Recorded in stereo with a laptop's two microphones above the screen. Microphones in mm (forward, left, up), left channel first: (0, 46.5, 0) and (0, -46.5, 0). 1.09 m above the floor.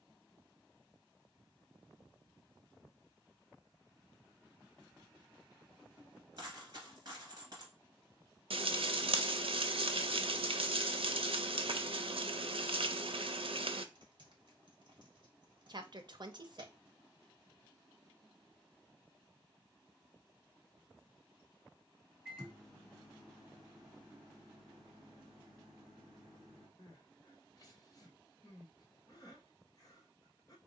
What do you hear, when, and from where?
6.4 s a dropped coin: 45° right (ahead or behind), 2.5 m
8.5 s frying: 80° right, 0.6 m
13.9 s typing on a keyboard: 55° right (ahead or behind), 1.4 m
15.7 s a woman speaking: 50° right (ahead or behind), 0.7 m
22.2 s a microwave: 10° right (ahead or behind), 1.8 m
26.8 s crying: 40° left (ahead or behind), 0.8 m